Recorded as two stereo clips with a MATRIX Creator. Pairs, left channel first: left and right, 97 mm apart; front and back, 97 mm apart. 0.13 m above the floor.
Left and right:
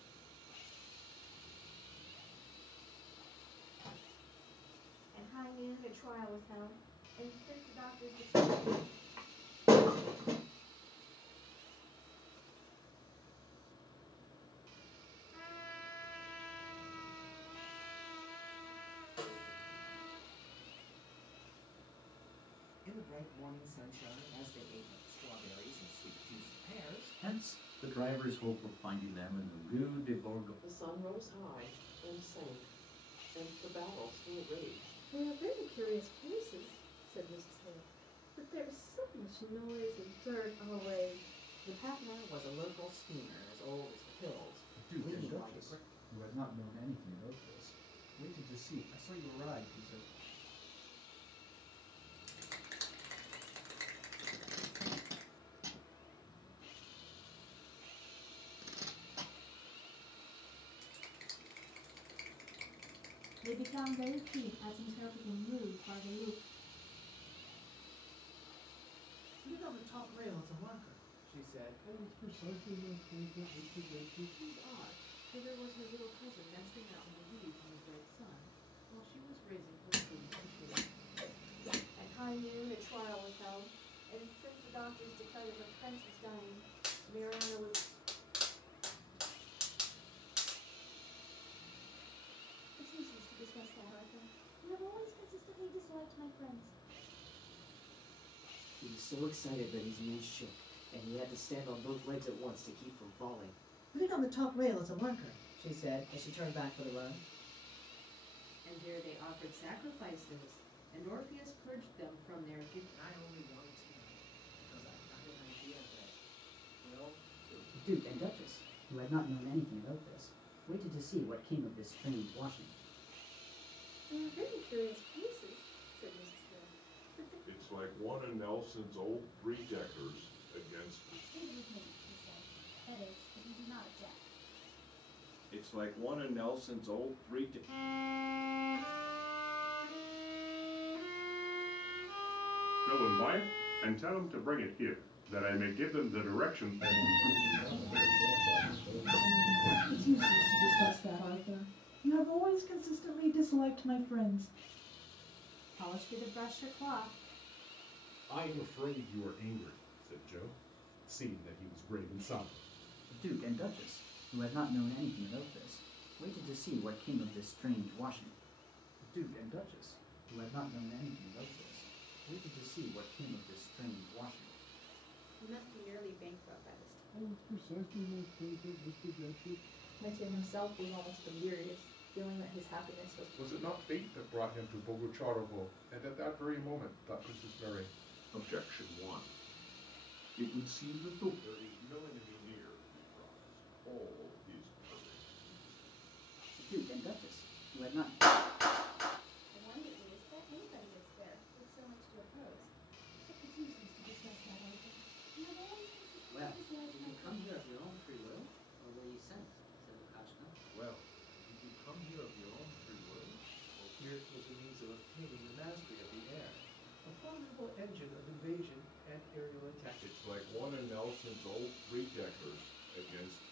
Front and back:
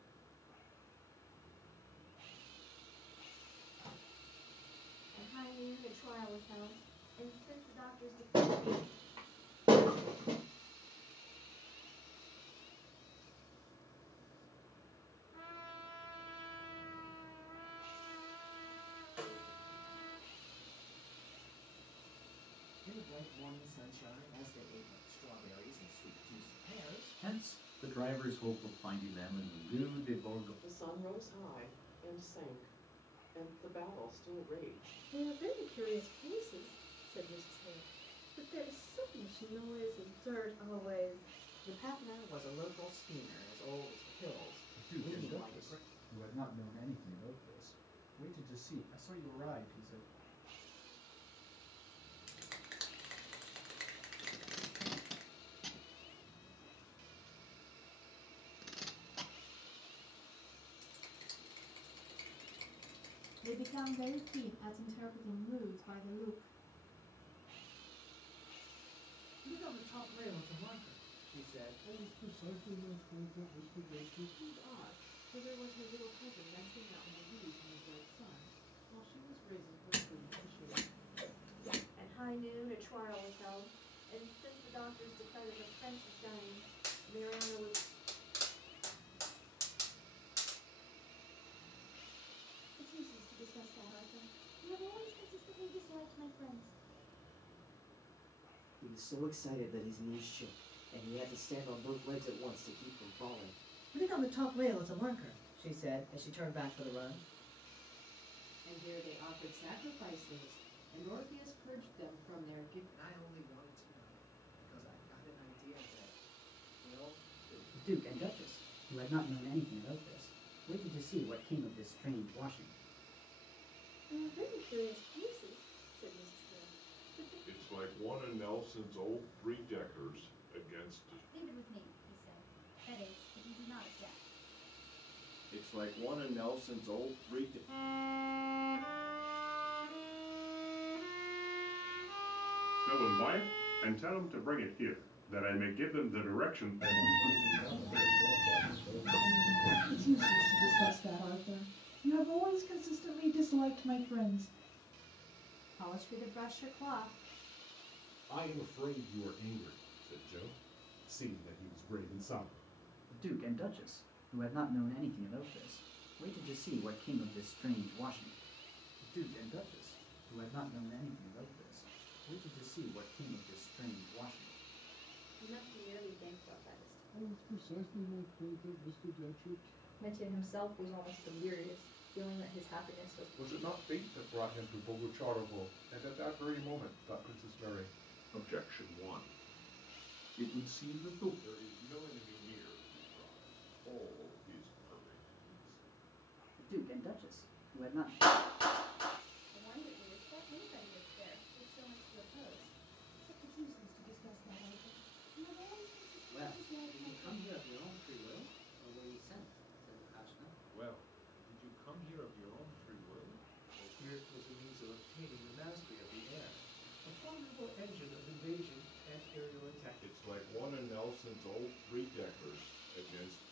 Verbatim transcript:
And I knew the trial was held, and since the doctors declared In the bright morning sunshine, as they ate up strawberries and sweet juicy pears, Hence, the drivers hope of finding them in the Rue de Bourgogne. The sun rose high and sank, and the battle still raged. "They are very curious places," said Missus Hale, "but there is so much noise and dirt always." The Patna was a local steamer as old as the hills, The Duke and leaning like a Duchess, great... who had not known anything about this, waited to see. "I saw you arrive," he said. They become very keen at interpreting moods by the look. "Lean on the top rail as a marker," she said. That is precisely my point at Mister Dempsey. It seemed odd, for there was her little cousin nesting up in the weeds in the bright sun, while she was raising her spoon to share. At high noon a trial was held, and since the doctors declared that the prince was dying, Mariana was... It's useless to discuss that, Arthur. You have always consistently disliked my friends. He was so excited that his knees shook, and he had to stand on both legs at once to keep from falling. "Lean on the top rail as a marker," she said, as she turned back for the run. And there they offered sacrifices, and Orpheus purged them from their guilt. And I only wanted to know, because I got an idea that, well... The Duke and Duchess, who had not known anything about this, waited to see what came of this strange washing. "They are very curious places," said Missus Hale. But they... It's like one of Nelson's old three-deckers against the... "Leave it with me," he said. "That is, if you do not object." It's like one of Nelson's old three-deckers... "Go and buy it, and tell them to bring it here, that I may give them the directions." It's useless to discuss that, Arthur. You have always consistently disliked my friends. Polish bit of brush or cloth. "I am afraid you are angry," said Joe, seeing that he was grave and solemn. The Duke and Duchess, who had not known anything about this, waited to see what came of this strange washing. The Duke and Duchess, who had not known anything about this, waited to see what came of this strange washing. He must be nearly bankrupt by this time. That is precisely my point at Mister Dempsey. Mention himself was almost delirious, feeling that his happiness was... Was it not fate that brought him to Bogucharovo, and at that very moment, thought Princess Mary? Objection one. It would seem that though there is no enemy near, he cries, all is perfect peace. The Duke and Duchess, who had not... I wonder it is that anybody that's there with so much to oppose. So it's useless to discuss that, Arthur. You have always consistently well, disliked my friends. Well, did you come here of your own free will, or were you sent to Lukashna? Well, did you come here of your own free will, or here was a means of obtaining the mastery of the air? A formidable engine of invasion and aerial attack. It's like one of Nelson's old three-deckers against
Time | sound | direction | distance
3.8 | a microwave | 130° left | 1.8 m
5.1 | a woman speaking | 60° right | 1.5 m
8.3 | a thud | 150° right | 1.0 m
15.3 | a trumpet | 10° left | 1.0 m
19.2 | a snare drum | 105° left | 1.1 m
22.9 | a man speaking | 20° left | 1.8 m
27.2 | a man speaking | 40° left | 1.1 m
30.6 | a woman speaking | 40° right | 1.8 m
35.1 | a woman speaking | 100° left | 1.8 m
41.6 | a man speaking | 65° right | 1.5 m
44.8 | a man speaking | 45° right | 2.5 m
48.9 | a man speaking | 30° right | 2 m
52.3 | a finger snap | 105° right | 1.0 m
54.2 | tape being pulled | 85° right | 0.5 m
60.8 | a finger snap | straight ahead | 2 m
63.4 | a woman speaking | 50° right | 2.5 m
69.4 | a man speaking | 135° right | 1.5 m
71.8 | a man speaking | 20° left | 2 m
74.4 | a woman speaking | 10° left | 2 m
79.9 | scissors | 20° right | 1.0 m
82.0 | a woman speaking | 70° right | 1.3 m
86.8 | a pop | 10° right | 1.7 m
92.8 | a woman speaking | 110° left | 1.5 m
98.8 | a man speaking | 170° left | 1.4 m
103.9 | a man speaking | 110° left | 1.4 m
108.7 | a woman speaking | 170° right | 2 m
112.9 | a man speaking | 15° left | 1.8 m
117.7 | a man speaking | 105° right | 1.3 m
124.1 | a woman speaking | 165° right | 1.5 m
127.5 | a man speaking | 70° right | 1.3 m
131.3 | a woman speaking | 75° right | 1.7 m
135.5 | a man speaking | straight behind | 1.4 m
137.7 | a violin | 55° right | 1.2 m
142.9 | a man speaking | 30° right | 1.6 m
146.8 | a scream | 45° right | 2 m
149.9 | a woman speaking | 140° left | 1.2 m
155.8 | a woman speaking | 40° left | 1.5 m
158.3 | a man speaking | 10° left | 2.0 m
163.1 | a man speaking | 135° right | 1.0 m
169.0 | a man speaking | 35° left | 1.3 m
175.4 | a woman speaking | straight ahead | 1.6 m
177.1 | a man speaking | 20° right | 2 m
180.0 | a woman speaking | 65° right | 1.4 m
183.4 | a man speaking | 165° right | 1.7 m
188.3 | a man speaking | 40° right | 1.0 m
191.4 | a man speaking | 45° right | 1.7 m
196.6 | a man speaking | 175° left | 1.4 m
198.2 | a clap | 5° left | 1.8 m
199.5 | a woman speaking | 55° right | 2 m
203.4 | a woman speaking | 15° left | 2.0 m
206.3 | a man speaking | 170° right | 1.5 m
210.7 | a man speaking | 100° left | 1.2 m
214.0 | a man speaking | 95° right | 1.8 m
220.0 | a man speaking | 35° right | 1.9 m